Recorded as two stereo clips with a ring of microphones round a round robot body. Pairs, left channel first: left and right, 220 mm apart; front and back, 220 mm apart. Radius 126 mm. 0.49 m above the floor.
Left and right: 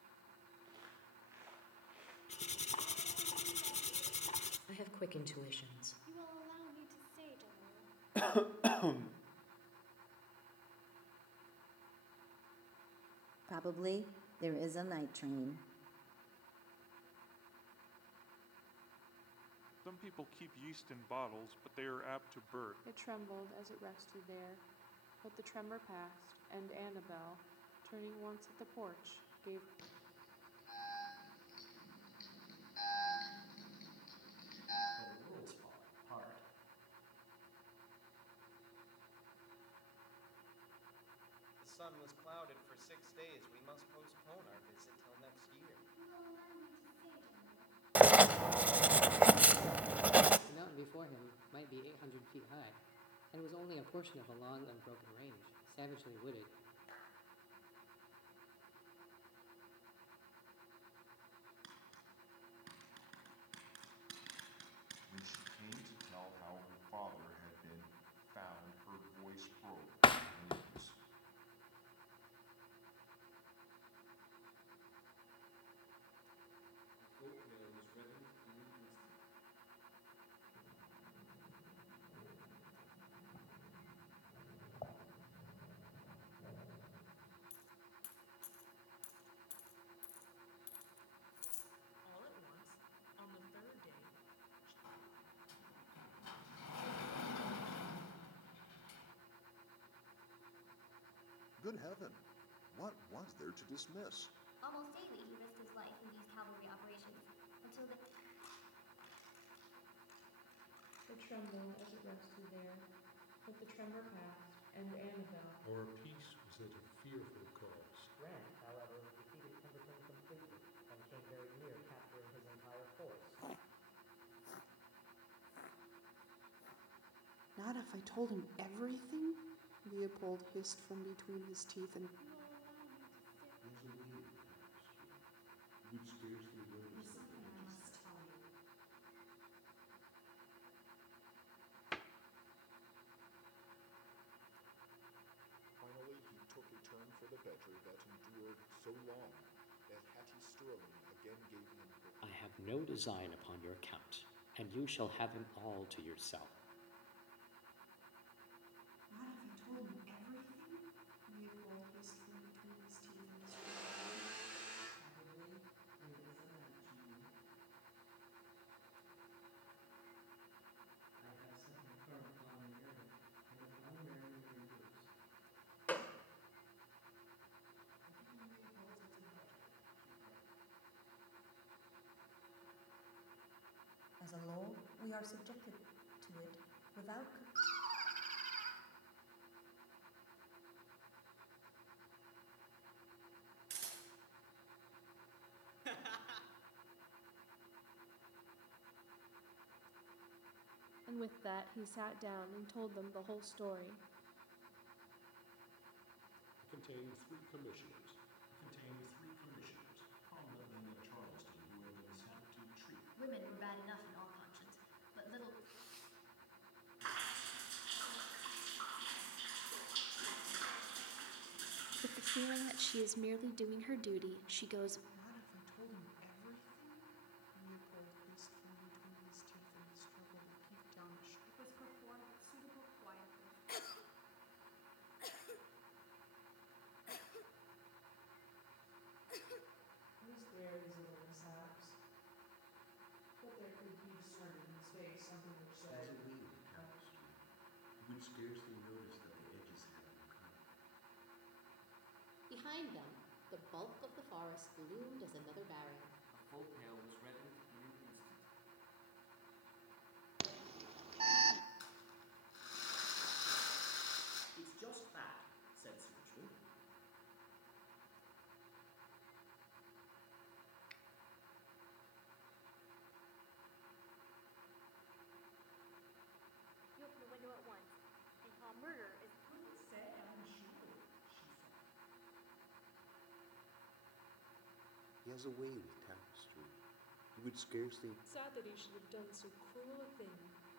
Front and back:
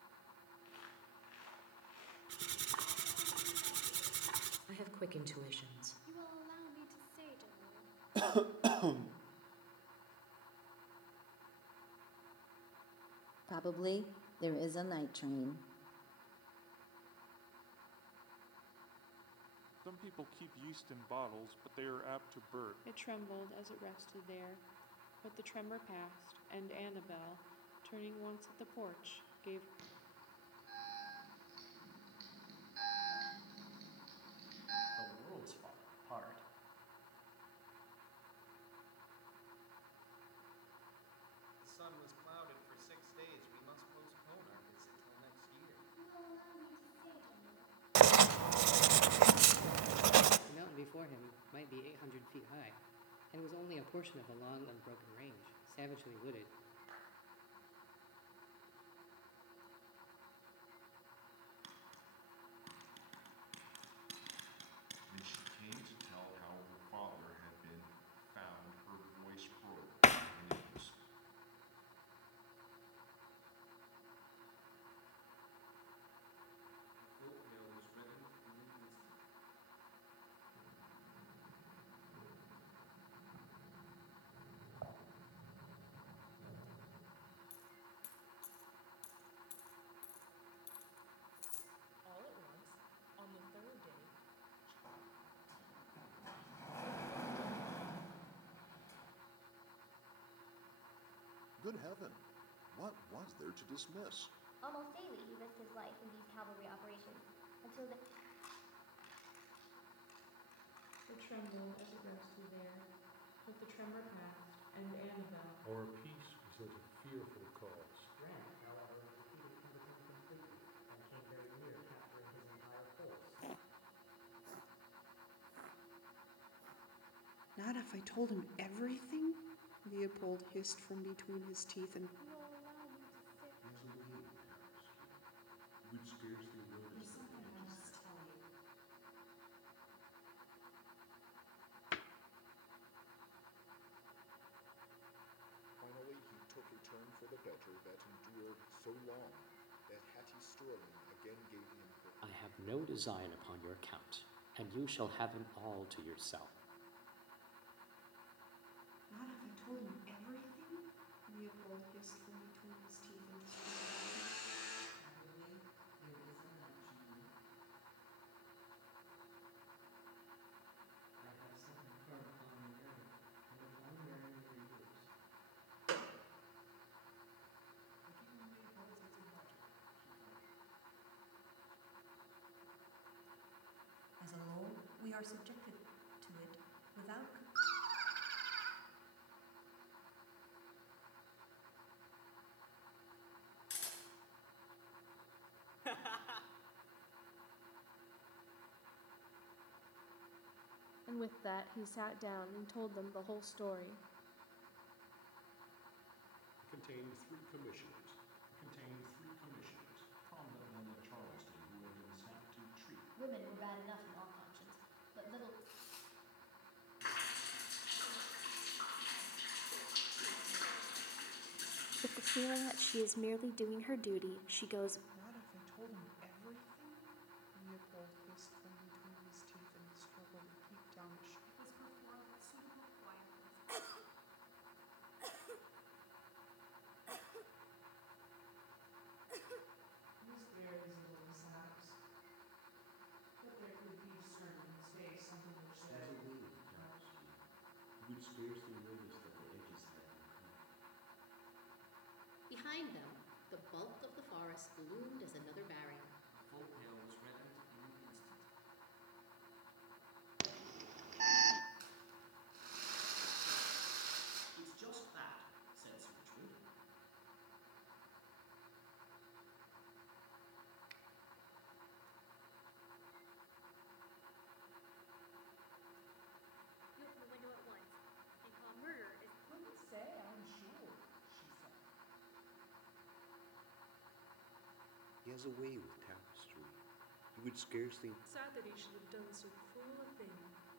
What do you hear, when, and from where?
0.7 s footsteps: 15° right, 4.5 m; by 2.2 s 5° right, 6 m
2.3 s cutlery clinking: 150° left, 1.0 m
4.7 s a woman speaking: 135° left, 1.8 m
6.1 s a woman speaking: 140° right, 2 m
8.2 s a cough: 165° left, 0.7 m
13.5 s a woman speaking: 35° right, 0.7 m
19.9 s a man speaking: 170° left, 0.7 m
22.9 s a woman speaking: 25° right, 0.9 m
29.8 s an alarm: 145° left, 8.5 m
35.0 s a man speaking: 95° right, 4.5 m
41.6 s a man speaking: straight behind, 3 m
46.0 s a woman speaking: 45° right, 6.5 m
48.0 s writing: 175° right, 0.5 m
50.5 s a man speaking: 35° left, 0.9 m
56.9 s a clap: 140° left, 9.5 m
61.6 s tapping: 120° right, 4.5 m
65.1 s a man speaking: 165° right, 3.5 m
70.0 s a door slam: 35° left, 0.5 m
77.0 s a man speaking: 30° left, 6 m
80.5 s breathing: 145° left, 2.5 m
87.5 s a dropped coin: 50° left, 2 m
92.0 s a woman speaking: 110° left, 2 m
94.8 s a sliding door: 80° left, 1.5 m
101.6 s a man speaking: 140° left, 0.8 m
104.6 s a woman speaking: 85° left, 2.5 m
108.0 s crushing: 20° left, 9 m
111.1 s a woman speaking: 40° left, 2 m
115.6 s a man speaking: 100° left, 2.5 m
118.2 s a man speaking: straight ahead, 3 m
123.4 s footsteps: 20° left, 0.5 m; by 126.8 s 135° left, 3 m
127.6 s a woman speaking: 25° right, 1.0 m
132.2 s a woman speaking: 105° right, 1.7 m
133.6 s a man speaking: 25° right, 5.5 m
136.9 s a woman speaking: 60° right, 7 m
141.9 s a cupboard door: straight ahead, 0.6 m
145.8 s a man speaking: 40° right, 1.4 m
152.2 s a man speaking: 125° left, 1.3 m
159.1 s a woman speaking: 85° right, 6.5 m
163.4 s a blender: 5° right, 5 m
165.0 s a woman speaking: 10° right, 4.5 m
171.2 s a man speaking: 135° right, 8 m
175.9 s a gunshot: 170° left, 2 m
178.1 s a man speaking: 120° right, 3.5 m
184.2 s a woman speaking: 165° left, 3 m
187.6 s laughter: 145° right, 3 m
193.7 s a camera shutter: 40° right, 6.5 m
195.8 s laughter: 80° right, 1.9 m
201.1 s a woman speaking: 50° right, 0.7 m
206.6 s a man speaking: 30° left, 1.8 m
208.5 s a man speaking: 95° left, 4.5 m
213.2 s a woman speaking: 110° left, 3.5 m
215.6 s tearing paper: 5° left, 6 m
217.0 s dripping: 45° right, 1.6 m
222.0 s a woman speaking: 80° right, 1.0 m
225.2 s a woman speaking: 90° left, 2.0 m
231.5 s a woman speaking: 175° right, 5 m
233.7 s a cough: 105° left, 1.0 m
240.2 s a woman speaking: 155° left, 10 m
245.9 s a man speaking: 110° left, 5.5 m
252.5 s a woman speaking: 25° right, 2.0 m
256.3 s a man speaking: 170° right, 5 m
260.4 s an alarm: 140° right, 1.2 m
261.8 s crumpling: 125° left, 3.5 m
264.6 s a man speaking: 170° left, 6.5 m
270.9 s a finger snap: 175° left, 1.7 m
277.0 s a woman speaking: 10° right, 1.7 m
279.4 s a woman speaking: 110° right, 3.5 m
285.2 s a man speaking: 155° right, 1.3 m
288.3 s a woman speaking: 150° left, 1.9 m